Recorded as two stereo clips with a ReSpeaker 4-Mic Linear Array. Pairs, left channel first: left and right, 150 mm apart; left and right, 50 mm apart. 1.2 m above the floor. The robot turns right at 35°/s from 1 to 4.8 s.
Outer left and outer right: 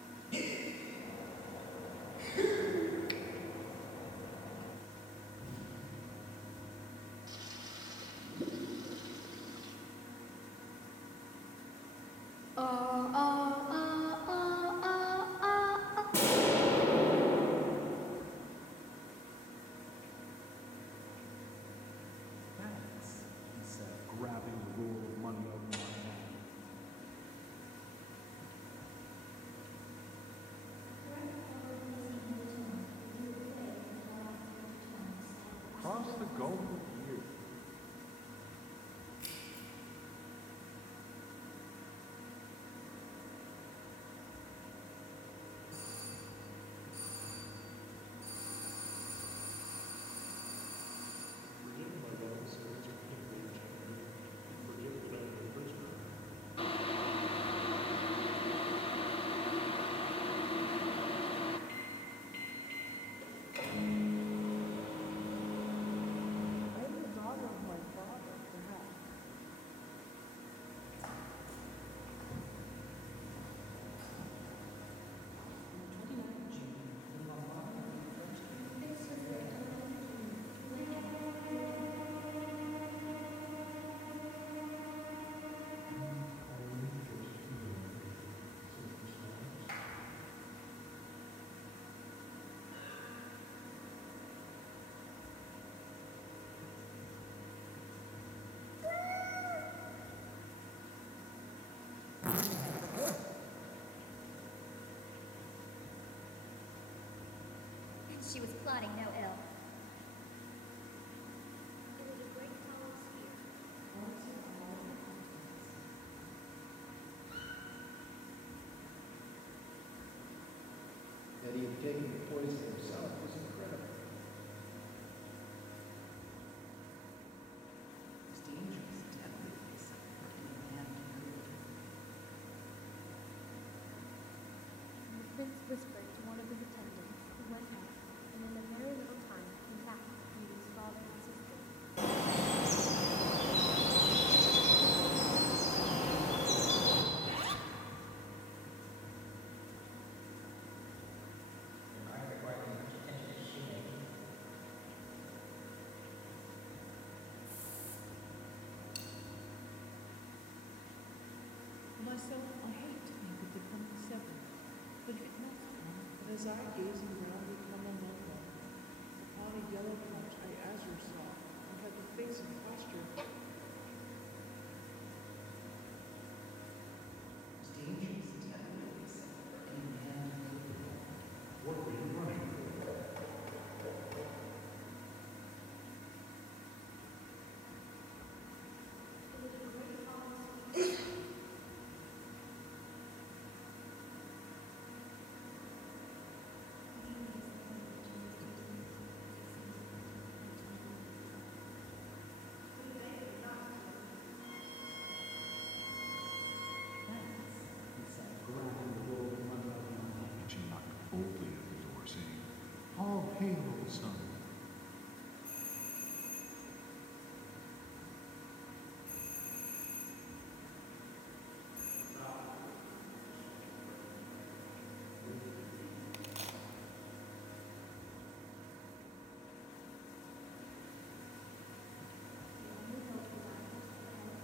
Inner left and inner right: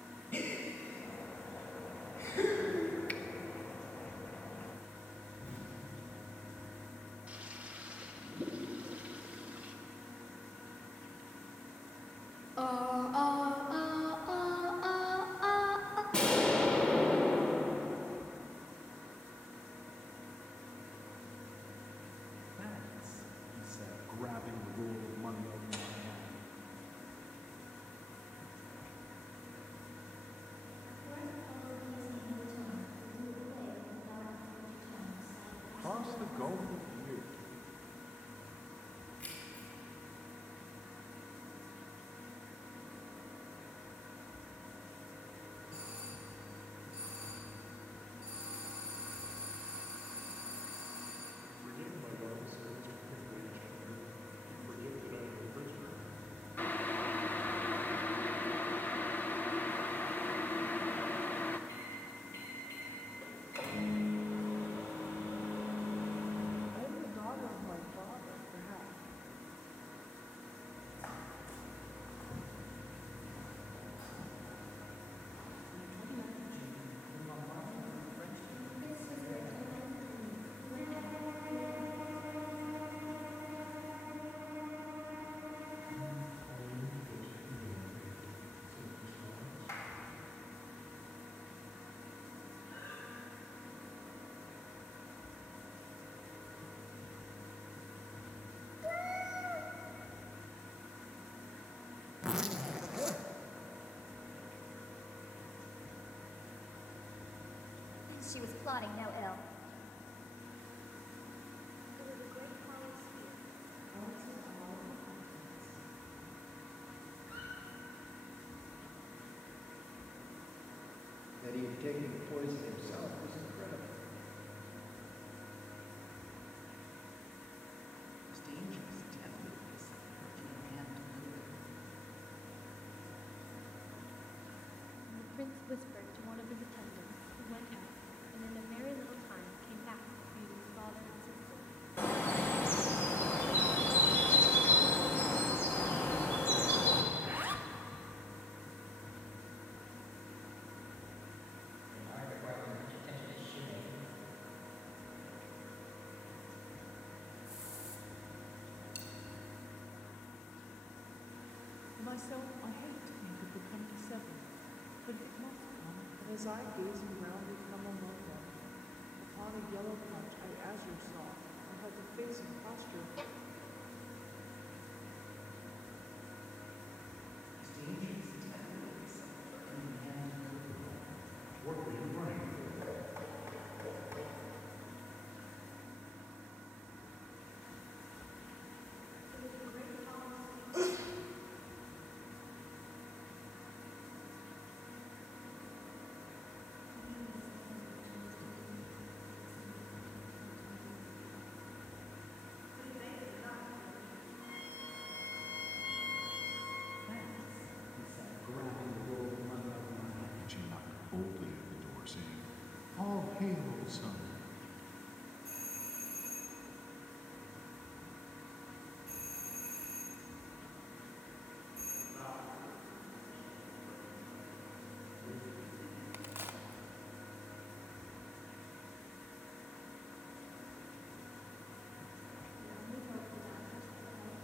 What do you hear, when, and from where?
0.3 s a gasp: 40° left (ahead or behind), 2 m; by 3.0 s 60° left (ahead or behind), 2 m
3.1 s a finger snap: 30° left (ahead or behind), 0.6 m; by 3.2 s 35° left (ahead or behind), 0.6 m
5.4 s an explosion: 35° left (ahead or behind), 3 m
7.3 s a toilet flushing: 25° right (ahead or behind), 0.9 m
12.6 s singing: 5° left (ahead or behind), 0.8 m
16.1 s an explosion: 20° left (ahead or behind), 1.0 m
22.6 s a man speaking: 20° right (ahead or behind), 1.3 m
25.7 s tearing paper: 5° left (ahead or behind), 1.9 m
30.9 s a woman speaking: 80° left, 4 m
35.6 s a man speaking: 10° right (ahead or behind), 1.0 m
39.2 s keys jangling: 35° left (ahead or behind), 3 m
45.7 s a doorbell: 20° right (ahead or behind), 3 m
51.4 s a man speaking: 40° right (ahead or behind), 1.8 m
56.6 s boiling: 40° left (ahead or behind), 0.5 m
61.7 s a microwave: 70° left (ahead or behind), 2 m
66.8 s a woman speaking: 25° left (ahead or behind), 1.1 m
70.8 s footsteps: 35° left (ahead or behind), 3 m; by 75.6 s 75° left (ahead or behind), 5.5 m
75.7 s a man speaking: 50° left (ahead or behind), 2.5 m
78.5 s a woman speaking: 55° left (ahead or behind), 3 m
80.8 s a violin: 45° right (ahead or behind), 1.6 m
85.8 s a man speaking: 65° left (ahead or behind), 5 m
89.7 s a clap: 85° left, 1.8 m
92.7 s breathing: 55° left (ahead or behind), 2 m
98.8 s a cat meowing: 20° right (ahead or behind), 0.8 m
102.2 s a zipper: 10° right (ahead or behind), 0.5 m
108.1 s a woman speaking: 85° left, 0.6 m
112.0 s a woman speaking: 65° right (ahead or behind), 1.2 m
113.9 s a woman speaking: 60° right (ahead or behind), 2.5 m
117.3 s a squeak: 35° left (ahead or behind), 3 m
121.4 s a man speaking: 35° left (ahead or behind), 1.0 m
128.3 s a woman speaking: 20° left (ahead or behind), 1.5 m
135.1 s a woman speaking: 20° left (ahead or behind), 0.7 m
142.0 s a bird: 50° left (ahead or behind), 1.1 m
147.1 s a zipper: 40° right (ahead or behind), 0.6 m
151.9 s a man speaking: 15° left (ahead or behind), 5 m
157.4 s a hiss: 10° right (ahead or behind), 1.8 m
158.9 s a dropped coin: 65° left (ahead or behind), 1.3 m
162.0 s a woman speaking: 65° left (ahead or behind), 0.8 m
166.2 s a woman speaking: 70° right (ahead or behind), 1.0 m
173.2 s a violin: 5° left (ahead or behind), 0.6 m
177.6 s a woman speaking: 75° left (ahead or behind), 4.5 m
180.7 s a man speaking: 55° left (ahead or behind), 3.5 m
182.8 s knocking: 50° right (ahead or behind), 3.5 m
189.3 s a woman speaking: 30° left (ahead or behind), 4 m
190.7 s a sneeze: 85° right, 0.8 m
196.9 s a woman speaking: 65° right (ahead or behind), 2.5 m
202.8 s a woman speaking: 35° left (ahead or behind), 3.5 m
204.4 s a violin: 45° left (ahead or behind), 5 m
207.1 s a man speaking: 30° left (ahead or behind), 1.2 m
210.4 s a man speaking: 5° left (ahead or behind), 1.3 m
215.4 s a doorbell: 5° left (ahead or behind), 1.1 m
222.1 s a man speaking: 40° left (ahead or behind), 4 m
226.1 s a crack: 45° right (ahead or behind), 0.5 m
232.6 s a woman speaking: 10° right (ahead or behind), 2.5 m